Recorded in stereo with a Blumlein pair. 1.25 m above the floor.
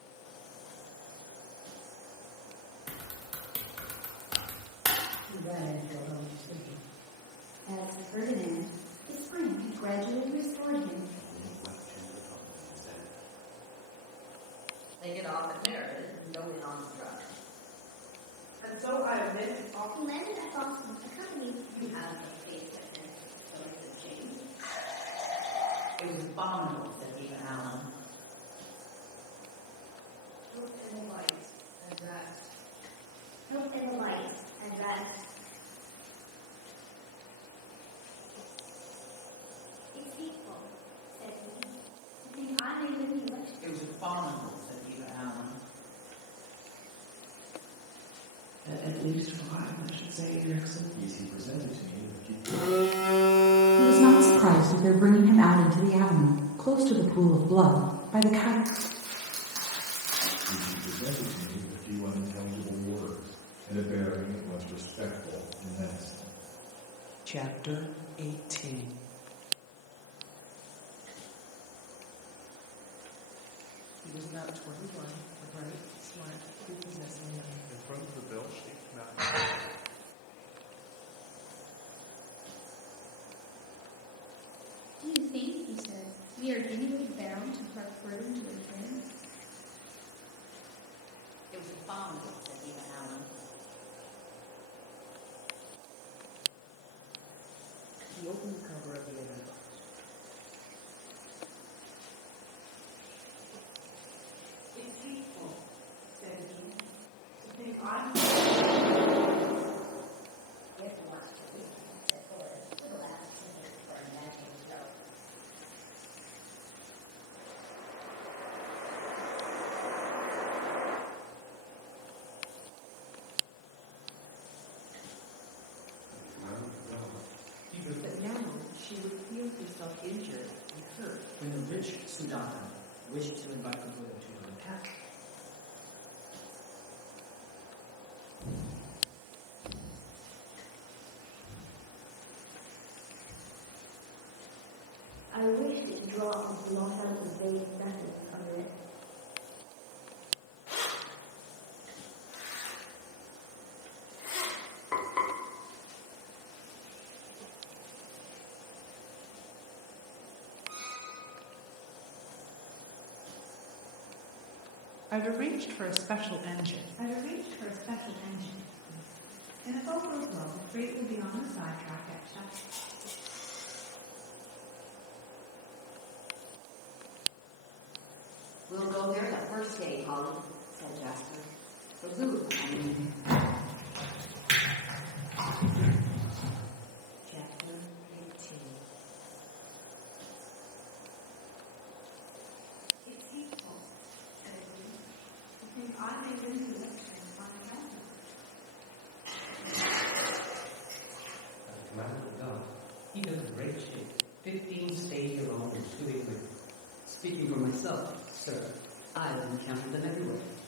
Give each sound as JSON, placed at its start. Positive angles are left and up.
{"t": 2.9, "sound": "typing on a keyboard", "azimuth_deg": -5, "distance_m": 0.7}
{"t": 5.3, "sound": "a man speaking", "azimuth_deg": -25, "distance_m": 1.6}
{"t": 7.7, "sound": "a woman speaking", "azimuth_deg": -50, "distance_m": 1.3}
{"t": 11.2, "sound": "a man speaking", "azimuth_deg": 35, "distance_m": 1.1}
{"t": 15.0, "sound": "a woman speaking", "azimuth_deg": -5, "distance_m": 1.3}
{"t": 18.6, "sound": "a woman speaking", "azimuth_deg": -70, "distance_m": 1.6}
{"t": 19.9, "sound": "a woman speaking", "azimuth_deg": -50, "distance_m": 0.8}
{"t": 21.7, "sound": "a woman speaking", "azimuth_deg": 60, "distance_m": 1.1}
{"t": 24.6, "sound": "a running tap", "azimuth_deg": 45, "distance_m": 1.1}
{"t": 26.0, "sound": "a woman speaking", "azimuth_deg": -35, "distance_m": 1.7}
{"t": 30.5, "sound": "a woman speaking", "azimuth_deg": -35, "distance_m": 1.9}
{"t": 33.5, "sound": "a woman speaking", "azimuth_deg": -65, "distance_m": 0.6}
{"t": 39.9, "sound": "a woman speaking", "azimuth_deg": 30, "distance_m": 1.0}
{"t": 43.6, "sound": "a woman speaking", "azimuth_deg": -15, "distance_m": 1.5}
{"t": 48.6, "sound": "a woman speaking", "azimuth_deg": -50, "distance_m": 0.8}
{"t": 51.0, "sound": "a man speaking", "azimuth_deg": -30, "distance_m": 1.9}
{"t": 52.4, "sound": "a phone buzzing", "azimuth_deg": 5, "distance_m": 0.5}
{"t": 53.8, "sound": "a woman speaking", "azimuth_deg": -15, "distance_m": 0.6}
{"t": 58.6, "sound": "crushing", "azimuth_deg": -40, "distance_m": 0.9}
{"t": 60.5, "sound": "a man speaking", "azimuth_deg": -30, "distance_m": 1.2}
{"t": 67.3, "sound": "a woman speaking", "azimuth_deg": 25, "distance_m": 0.6}
{"t": 74.0, "sound": "a woman speaking", "azimuth_deg": 25, "distance_m": 0.7}
{"t": 77.7, "sound": "a man speaking", "azimuth_deg": 30, "distance_m": 0.5}
{"t": 79.2, "sound": "dishes clattering", "azimuth_deg": -50, "distance_m": 1.1}
{"t": 85.0, "sound": "a woman speaking", "azimuth_deg": 10, "distance_m": 0.8}
{"t": 91.5, "sound": "a woman speaking", "azimuth_deg": 15, "distance_m": 0.8}
{"t": 98.2, "sound": "a man speaking", "azimuth_deg": 5, "distance_m": 0.5}
{"t": 104.8, "sound": "a woman speaking", "azimuth_deg": -20, "distance_m": 1.3}
{"t": 108.1, "sound": "an explosion", "azimuth_deg": -35, "distance_m": 0.7}
{"t": 110.8, "sound": "a woman speaking", "azimuth_deg": -65, "distance_m": 1.4}
{"t": 117.3, "sound": "a whoosh", "azimuth_deg": -50, "distance_m": 1.5}
{"t": 126.1, "sound": "a man speaking", "azimuth_deg": -40, "distance_m": 1.9}
{"t": 128.0, "sound": "a woman speaking", "azimuth_deg": -40, "distance_m": 0.7}
{"t": 131.4, "sound": "a man speaking", "azimuth_deg": -35, "distance_m": 1.0}
{"t": 134.8, "sound": "a finger snap", "azimuth_deg": -50, "distance_m": 0.7}
{"t": 138.4, "sound": "breathing", "azimuth_deg": -20, "distance_m": 1.4}
{"t": 145.3, "sound": "a woman speaking", "azimuth_deg": -60, "distance_m": 0.6}
{"t": 150.7, "sound": "keys jangling", "azimuth_deg": 50, "distance_m": 0.7}
{"t": 154.9, "sound": "frying", "azimuth_deg": 15, "distance_m": 0.8}
{"t": 160.7, "sound": "a squeak", "azimuth_deg": -45, "distance_m": 1.7}
{"t": 165.1, "sound": "a woman speaking", "azimuth_deg": -30, "distance_m": 0.5}
{"t": 167.0, "sound": "a woman speaking", "azimuth_deg": -30, "distance_m": 0.9}
{"t": 172.5, "sound": "a camera shutter", "azimuth_deg": 25, "distance_m": 0.7}
{"t": 178.7, "sound": "a woman speaking", "azimuth_deg": 30, "distance_m": 0.9}
{"t": 182.5, "sound": "a drawer", "azimuth_deg": -50, "distance_m": 1.2}
{"t": 187.2, "sound": "a woman speaking", "azimuth_deg": 40, "distance_m": 0.7}
{"t": 193.1, "sound": "a woman speaking", "azimuth_deg": 60, "distance_m": 0.8}
{"t": 199.2, "sound": "cutlery clinking", "azimuth_deg": -65, "distance_m": 1.6}
{"t": 201.7, "sound": "a man speaking", "azimuth_deg": 40, "distance_m": 1.3}
{"t": 207.1, "sound": "a man speaking", "azimuth_deg": 50, "distance_m": 0.7}